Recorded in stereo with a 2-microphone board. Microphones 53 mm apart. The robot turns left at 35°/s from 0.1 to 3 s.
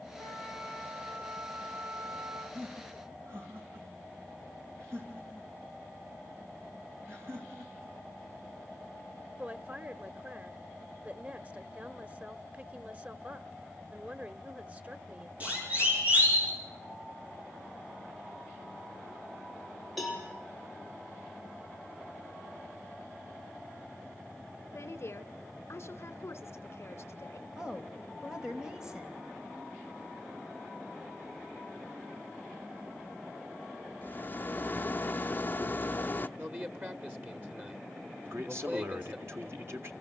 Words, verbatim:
Well, I fired my crack, but next I found myself picking myself up and wondering who had struck me. Granny dear, I shall have horses to the carriage today. Oh, Brother Mason. There'll be a practice game tonight. Great we'll similarity between the Egyptian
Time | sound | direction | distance
0.2 | a flute | 15° left | 6 m
2.5 | laughter | 45° right (ahead or behind) | 7.5 m
9.4 | a woman speaking | 25° right (ahead or behind) | 1.2 m
15.4 | a siren | 25° right (ahead or behind) | 9 m
20.0 | a cowbell | centre (ahead or behind) | 8 m
24.7 | a woman speaking | 50° left (ahead or behind) | 2 m
27.6 | a woman speaking | 15° right (ahead or behind) | 3.5 m
34.0 | a rattle | 35° left (ahead or behind) | 0.7 m
36.4 | a man speaking | 35° right (ahead or behind) | 1.5 m
38.2 | a man speaking | 50° right (ahead or behind) | 1.9 m